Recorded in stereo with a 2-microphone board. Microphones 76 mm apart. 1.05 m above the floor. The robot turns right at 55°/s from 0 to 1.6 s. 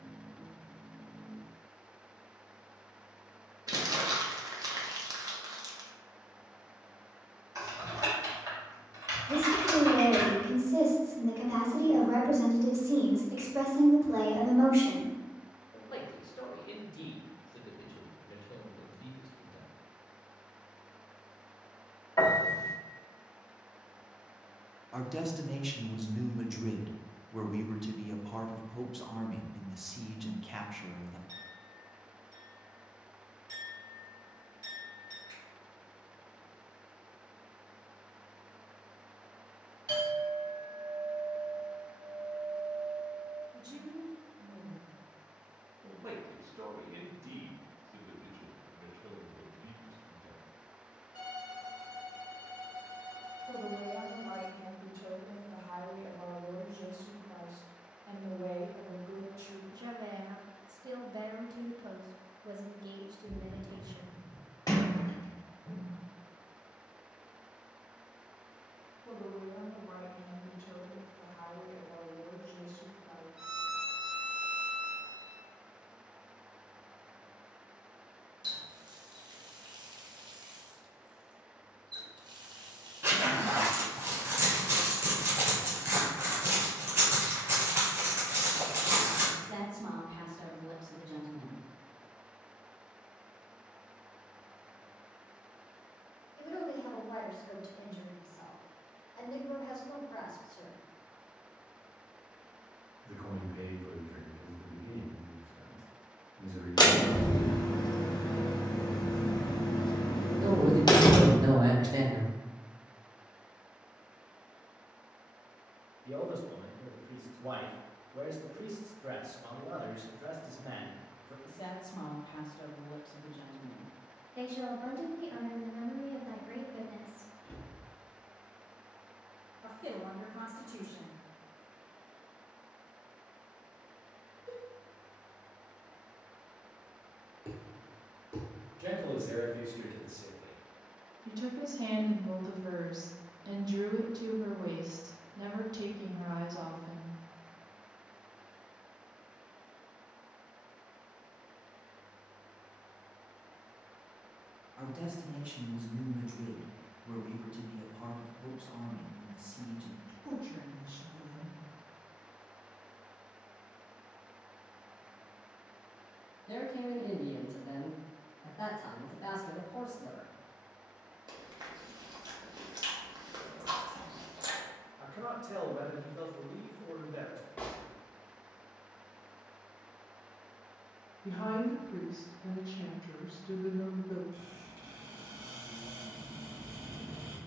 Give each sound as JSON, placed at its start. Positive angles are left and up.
{"t": 3.7, "sound": "crumpling", "side_deg": -55, "distance_m": 0.7}
{"t": 7.5, "sound": "typing on a keyboard", "side_deg": -50, "distance_m": 1.1}
{"t": 9.3, "sound": "a woman speaking", "side_deg": -40, "distance_m": 1.3}
{"t": 15.7, "sound": "a man speaking", "side_deg": 70, "distance_m": 0.9}
{"t": 22.2, "sound": "a piano", "side_deg": 55, "distance_m": 0.8}
{"t": 24.9, "sound": "a man speaking", "side_deg": -5, "distance_m": 0.5}
{"t": 31.3, "sound": "a clink", "side_deg": -65, "distance_m": 1.6}
{"t": 35.3, "sound": "a finger snap", "side_deg": -75, "distance_m": 2.0}
{"t": 39.9, "sound": "a clink", "side_deg": -80, "distance_m": 1.6}
{"t": 43.5, "sound": "a woman speaking", "side_deg": -65, "distance_m": 0.9}
{"t": 45.8, "sound": "a man speaking", "side_deg": -40, "distance_m": 1.0}
{"t": 51.1, "sound": "a violin", "side_deg": 60, "distance_m": 0.8}
{"t": 53.5, "sound": "a woman speaking", "side_deg": -60, "distance_m": 2.0}
{"t": 59.7, "sound": "a woman speaking", "side_deg": -65, "distance_m": 0.6}
{"t": 63.3, "sound": "a splash", "side_deg": -75, "distance_m": 1.5}
{"t": 64.7, "sound": "a sliding door", "side_deg": 55, "distance_m": 1.0}
{"t": 69.0, "sound": "a woman speaking", "side_deg": 35, "distance_m": 1.1}
{"t": 73.4, "sound": "a violin", "side_deg": -10, "distance_m": 1.0}
{"t": 78.4, "sound": "a running tap", "side_deg": -75, "distance_m": 0.5}
{"t": 83.0, "sound": "a zipper", "side_deg": -40, "distance_m": 1.5}
{"t": 89.4, "sound": "a woman speaking", "side_deg": -65, "distance_m": 1.5}
{"t": 96.4, "sound": "a woman speaking", "side_deg": 65, "distance_m": 1.0}
{"t": 103.0, "sound": "a man speaking", "side_deg": -65, "distance_m": 1.9}
{"t": 106.8, "sound": "a door slam", "side_deg": 70, "distance_m": 0.7}
{"t": 110.4, "sound": "a man speaking", "side_deg": -60, "distance_m": 0.9}
{"t": 116.0, "sound": "a man speaking", "side_deg": -55, "distance_m": 1.3}
{"t": 121.4, "sound": "a woman speaking", "side_deg": 75, "distance_m": 0.7}
{"t": 124.3, "sound": "a woman speaking", "side_deg": -30, "distance_m": 1.0}
{"t": 127.5, "sound": "a cupboard door", "side_deg": 20, "distance_m": 0.8}
{"t": 129.6, "sound": "a woman speaking", "side_deg": -80, "distance_m": 1.6}
{"t": 134.5, "sound": "a cowbell", "side_deg": -55, "distance_m": 1.2}
{"t": 137.4, "sound": "a thud", "side_deg": -50, "distance_m": 1.6}
{"t": 138.8, "sound": "a man speaking", "side_deg": -65, "distance_m": 1.9}
{"t": 141.2, "sound": "a woman speaking", "side_deg": -60, "distance_m": 0.7}
{"t": 154.8, "sound": "a man speaking", "side_deg": -15, "distance_m": 0.8}
{"t": 160.1, "sound": "a woman speaking", "side_deg": -75, "distance_m": 1.7}
{"t": 166.5, "sound": "a man speaking", "side_deg": 55, "distance_m": 1.3}
{"t": 171.3, "sound": "chewing", "side_deg": -65, "distance_m": 0.7}
{"t": 175.0, "sound": "a man speaking", "side_deg": -55, "distance_m": 1.0}
{"t": 177.6, "sound": "a gunshot", "side_deg": 20, "distance_m": 0.7}
{"t": 181.2, "sound": "a woman speaking", "side_deg": 65, "distance_m": 1.2}
{"t": 184.3, "sound": "a squeak", "side_deg": -60, "distance_m": 1.4}